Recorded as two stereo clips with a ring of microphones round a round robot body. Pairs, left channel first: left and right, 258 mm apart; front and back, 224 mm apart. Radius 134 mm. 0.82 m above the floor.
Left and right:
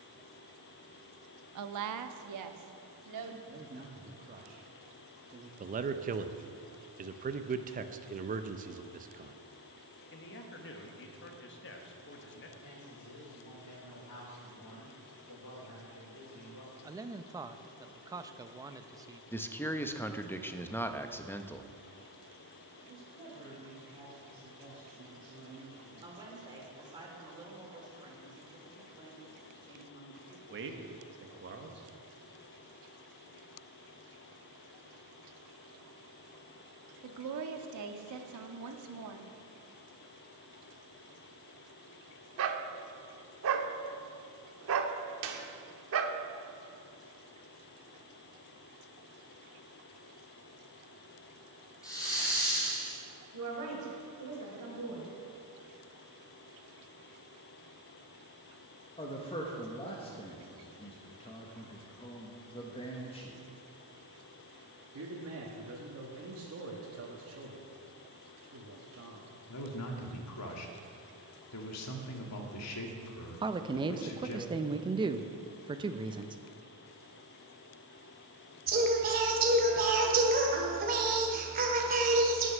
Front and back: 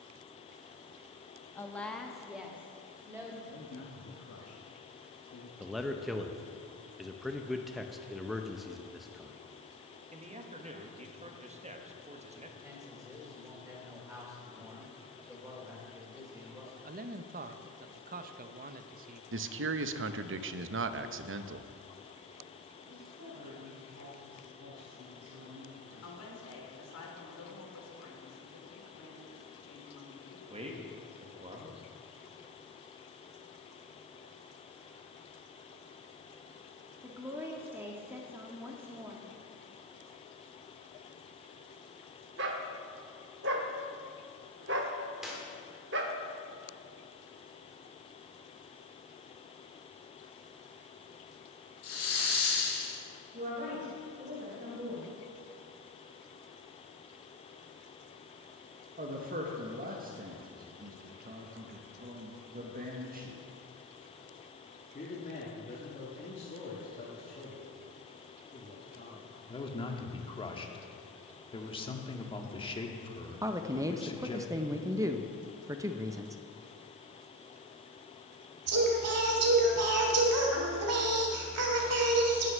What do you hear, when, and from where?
1.6 s a woman speaking: 80° right, 0.7 m; by 3.4 s 100° right, 1.8 m
3.5 s a man speaking: 30° right, 1.3 m
5.6 s a man speaking: 90° right, 0.7 m
10.1 s a man speaking: 125° left, 1.4 m
12.6 s a man speaking: 95° left, 3 m
16.8 s a man speaking: 160° right, 0.6 m
19.3 s a man speaking: 170° left, 0.7 m
22.8 s a woman speaking: 160° right, 4.5 m
26.0 s a woman speaking: 15° right, 3 m
30.5 s a man speaking: 120° right, 1.4 m
37.0 s a woman speaking: 100° right, 1.4 m
42.4 s a dog barking: 130° right, 0.9 m
45.2 s a clap: 90° right, 1.8 m
51.8 s a hiss: 10° left, 5.5 m
53.3 s a woman speaking: 120° right, 5 m
59.0 s a man speaking: 150° left, 1.4 m
64.9 s a man speaking: 60° right, 1.8 m
69.5 s a man speaking: 65° left, 1.7 m
73.4 s a man speaking: 130° right, 0.6 m
78.7 s singing: 150° right, 1.8 m